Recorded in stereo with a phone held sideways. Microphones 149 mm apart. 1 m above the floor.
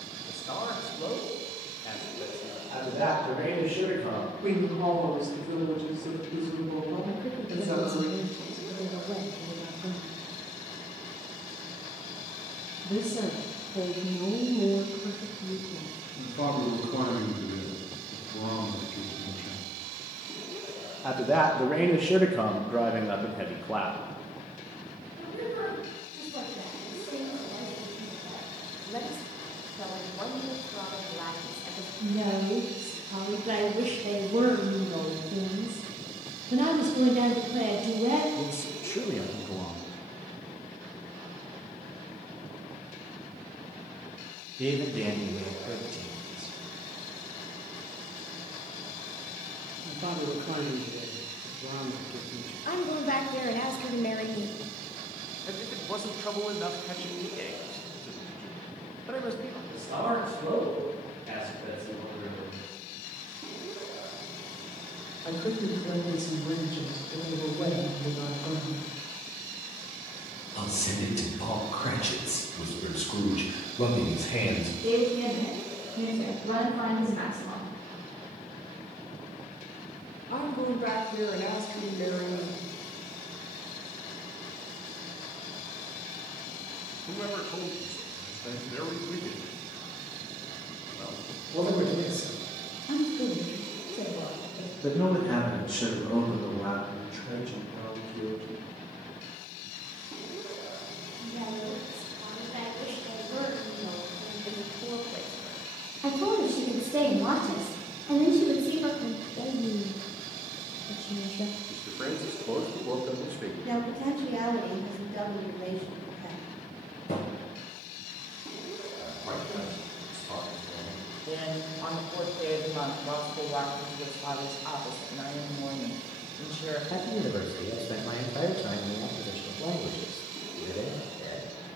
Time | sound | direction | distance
0.3 | a man speaking | 30° left (ahead or behind) | 1.1 m
2.7 | a man speaking | 75° right (ahead or behind) | 3 m
4.4 | a woman speaking | 55° right (ahead or behind) | 2.0 m
7.1 | a woman speaking | 15° right (ahead or behind) | 1.2 m
12.8 | a woman speaking | 25° left (ahead or behind) | 0.7 m
16.2 | a man speaking | 80° left | 1.1 m
21.0 | a man speaking | centre (ahead or behind) | 0.5 m
25.2 | a woman speaking | 60° right (ahead or behind) | 1.7 m
28.9 | a woman speaking | 10° left (ahead or behind) | 1.1 m
32.0 | a woman speaking | 55° right (ahead or behind) | 0.8 m
38.4 | a man speaking | 15° left (ahead or behind) | 0.7 m
44.6 | a man speaking | 5° right (ahead or behind) | 0.8 m
49.9 | a man speaking | 50° right (ahead or behind) | 0.7 m
52.6 | a woman speaking | 65° left (ahead or behind) | 0.6 m
55.5 | a man speaking | 5° left (ahead or behind) | 0.8 m
59.7 | a man speaking | 65° right (ahead or behind) | 3 m
65.2 | a woman speaking | 25° left (ahead or behind) | 1.8 m
70.5 | a man speaking | 45° left (ahead or behind) | 1.6 m
74.8 | a woman speaking | 70° right (ahead or behind) | 2.5 m
80.3 | a woman speaking | 75° left (ahead or behind) | 1.0 m
87.1 | a man speaking | 15° left (ahead or behind) | 1.0 m
91.5 | a man speaking | 40° right (ahead or behind) | 1.9 m
92.9 | a woman speaking | 55° left (ahead or behind) | 1.5 m
94.8 | a man speaking | 10° left (ahead or behind) | 1.1 m
96.9 | a man speaking | 50° right (ahead or behind) | 3 m
101.2 | a woman speaking | 50° right (ahead or behind) | 1.4 m
104.5 | a woman speaking | 10° left (ahead or behind) | 0.9 m
106.0 | a woman speaking | 15° right (ahead or behind) | 2 m
109.0 | a woman speaking | 45° left (ahead or behind) | 0.5 m
111.7 | a man speaking | 10° right (ahead or behind) | 0.9 m
113.6 | a woman speaking | 60° right (ahead or behind) | 2.5 m
117.1 | a thud | 55° left (ahead or behind) | 1.2 m
119.0 | a man speaking | 15° right (ahead or behind) | 2 m
121.3 | a woman speaking | 5° left (ahead or behind) | 0.8 m
126.9 | a man speaking | 30° left (ahead or behind) | 0.7 m